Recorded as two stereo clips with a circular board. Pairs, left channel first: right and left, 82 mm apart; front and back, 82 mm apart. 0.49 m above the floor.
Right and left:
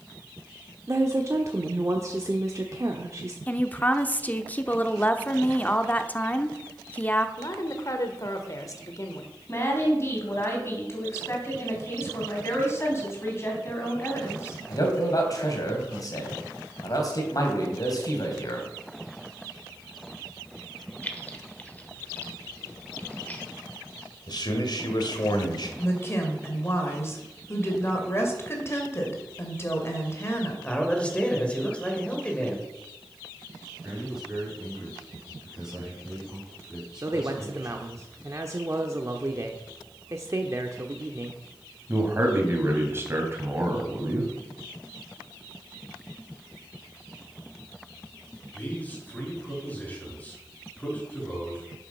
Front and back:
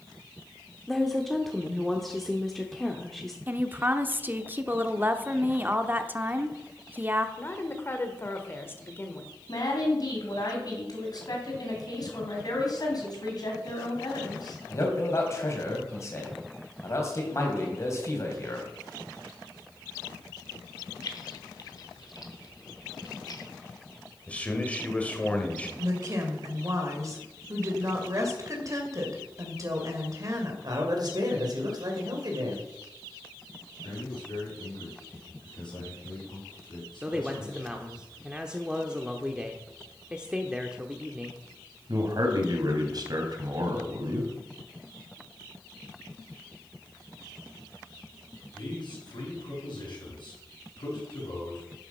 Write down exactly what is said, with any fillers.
There's a gentleman who wants to see Mister Kara, she said. And you promised to keep a little love for me all that time? Yeah. Not in the crowded thoroughfares to begin with. Mad indeed would I be to expect it in a case where my very senses reject their own evidence. I don't know about treasure, he said, but I'll stake my wager's fever here. As soon as she was sworn in, McKim and Wise, who did not rest contented until Aunt Hannah. I don't understand it. She looks like a healthy man. Annie was very angry because I had made hope that... So they went to the mountains, and as it was a lovely day, they stayed there till the evening. You'll hardly be ready to start tomorrow, will you? These three propositions put to vote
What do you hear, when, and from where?
0.9 s a woman speaking: 85° left, 1.0 m
3.5 s a woman speaking: 140° right, 0.7 m
7.4 s a woman speaking: 55° right, 1.4 m
9.5 s a woman speaking: 35° right, 3.5 m
14.7 s a man speaking: 50° right, 3 m
21.0 s keys jangling: 25° right, 1.3 m
24.3 s a man speaking: 70° right, 1.9 m
25.8 s a woman speaking: 140° right, 2.5 m
30.6 s a man speaking: 165° right, 2.5 m
33.8 s a man speaking: 10° left, 4 m
37.0 s a man speaking: 105° left, 0.8 m
41.9 s a man speaking: 150° left, 3 m
48.5 s a man speaking: 20° right, 6.5 m